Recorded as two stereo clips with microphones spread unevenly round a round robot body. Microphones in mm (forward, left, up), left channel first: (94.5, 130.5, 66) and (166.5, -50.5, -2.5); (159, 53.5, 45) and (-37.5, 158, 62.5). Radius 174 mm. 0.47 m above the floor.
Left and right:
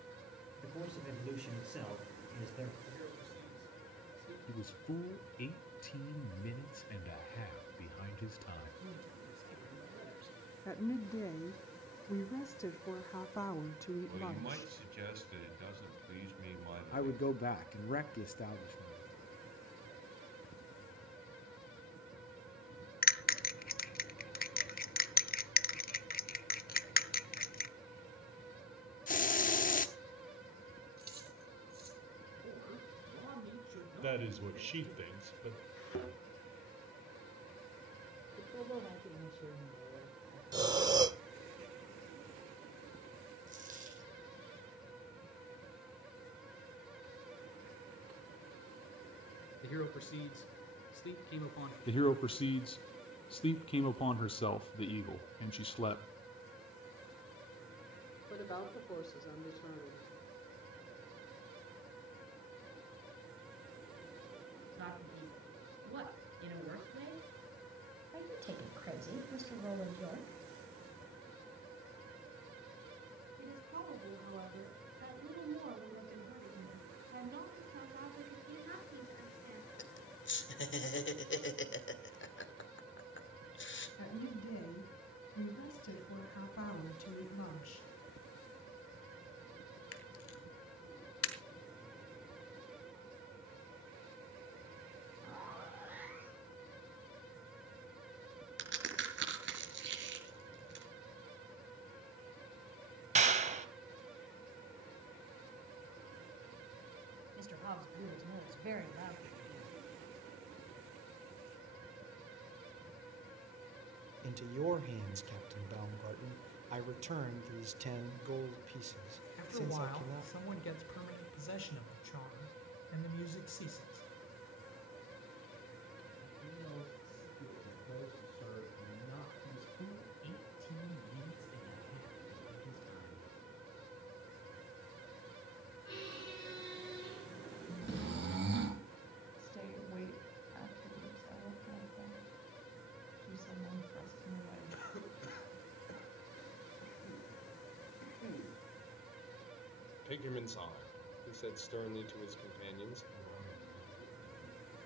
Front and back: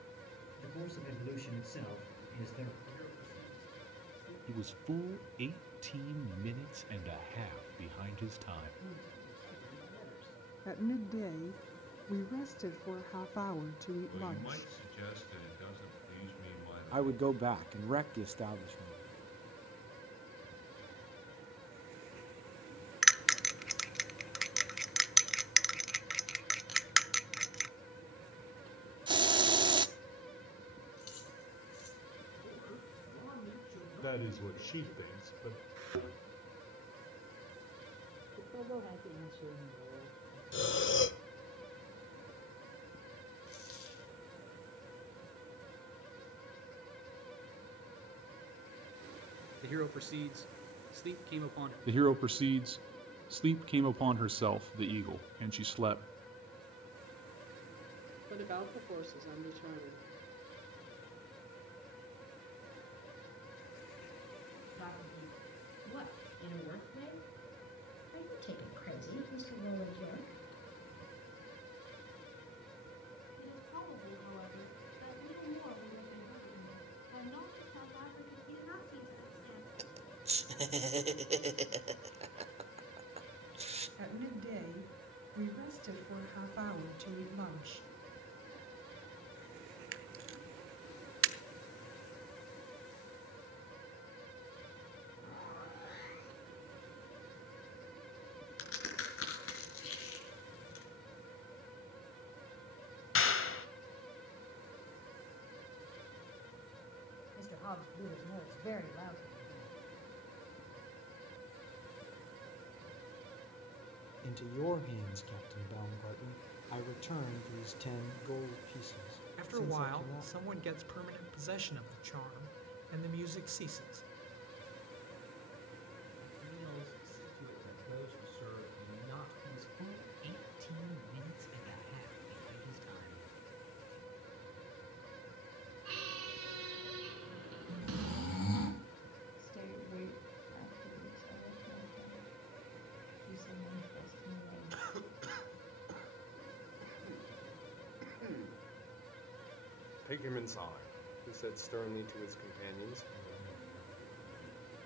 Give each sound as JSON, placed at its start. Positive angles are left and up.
{"t": 0.6, "sound": "a man speaking", "azimuth_deg": 15, "distance_m": 9.0}
{"t": 2.9, "sound": "a man speaking", "azimuth_deg": -50, "distance_m": 7.0}
{"t": 4.5, "sound": "a man speaking", "azimuth_deg": 140, "distance_m": 0.7}
{"t": 8.8, "sound": "a man speaking", "azimuth_deg": -110, "distance_m": 4.5}
{"t": 10.7, "sound": "a woman speaking", "azimuth_deg": 10, "distance_m": 0.8}
{"t": 14.1, "sound": "a man speaking", "azimuth_deg": -50, "distance_m": 3.5}
{"t": 16.9, "sound": "a man speaking", "azimuth_deg": 120, "distance_m": 0.7}
{"t": 23.0, "sound": "a bell", "azimuth_deg": 60, "distance_m": 0.7}
{"t": 29.1, "sound": "a hiss", "azimuth_deg": 110, "distance_m": 1.1}
{"t": 31.0, "sound": "keys jangling", "azimuth_deg": -35, "distance_m": 9.0}
{"t": 32.4, "sound": "a man speaking", "azimuth_deg": -70, "distance_m": 7.5}
{"t": 34.0, "sound": "a man speaking", "azimuth_deg": -95, "distance_m": 1.6}
{"t": 35.8, "sound": "a thud", "azimuth_deg": 155, "distance_m": 3.5}
{"t": 38.4, "sound": "a man speaking", "azimuth_deg": -140, "distance_m": 1.2}
{"t": 40.5, "sound": "breathing", "azimuth_deg": -10, "distance_m": 1.2}
{"t": 43.5, "sound": "a dropped coin", "azimuth_deg": -20, "distance_m": 7.5}
{"t": 49.6, "sound": "a man speaking", "azimuth_deg": 140, "distance_m": 1.5}
{"t": 51.9, "sound": "a man speaking", "azimuth_deg": 180, "distance_m": 0.7}
{"t": 58.3, "sound": "a woman speaking", "azimuth_deg": -160, "distance_m": 1.7}
{"t": 64.8, "sound": "a man speaking", "azimuth_deg": -80, "distance_m": 6.5}
{"t": 68.1, "sound": "a woman speaking", "azimuth_deg": 0, "distance_m": 3.5}
{"t": 73.4, "sound": "a woman speaking", "azimuth_deg": -45, "distance_m": 5.0}
{"t": 78.5, "sound": "a woman speaking", "azimuth_deg": -35, "distance_m": 7.5}
{"t": 79.8, "sound": "laughter", "azimuth_deg": 95, "distance_m": 2.5}
{"t": 84.0, "sound": "a woman speaking", "azimuth_deg": 135, "distance_m": 3.5}
{"t": 89.9, "sound": "a camera shutter", "azimuth_deg": 135, "distance_m": 1.7}
{"t": 95.2, "sound": "a zipper", "azimuth_deg": 10, "distance_m": 7.0}
{"t": 98.6, "sound": "a crack", "azimuth_deg": -60, "distance_m": 6.0}
{"t": 103.2, "sound": "a clap", "azimuth_deg": -30, "distance_m": 2.5}
{"t": 107.4, "sound": "a woman speaking", "azimuth_deg": -105, "distance_m": 2.5}
{"t": 114.2, "sound": "a man speaking", "azimuth_deg": -85, "distance_m": 1.4}
{"t": 119.4, "sound": "a man speaking", "azimuth_deg": 150, "distance_m": 1.5}
{"t": 126.2, "sound": "a man speaking", "azimuth_deg": -175, "distance_m": 3.5}
{"t": 129.4, "sound": "a man speaking", "azimuth_deg": 155, "distance_m": 3.0}
{"t": 135.8, "sound": "a squeak", "azimuth_deg": -170, "distance_m": 3.0}
{"t": 137.8, "sound": "snoring", "azimuth_deg": -45, "distance_m": 5.5}
{"t": 139.4, "sound": "a woman speaking", "azimuth_deg": 20, "distance_m": 3.5}
{"t": 144.7, "sound": "a cough", "azimuth_deg": 170, "distance_m": 2.0}
{"t": 150.1, "sound": "a man speaking", "azimuth_deg": 45, "distance_m": 2.0}
{"t": 153.1, "sound": "a man speaking", "azimuth_deg": -70, "distance_m": 7.0}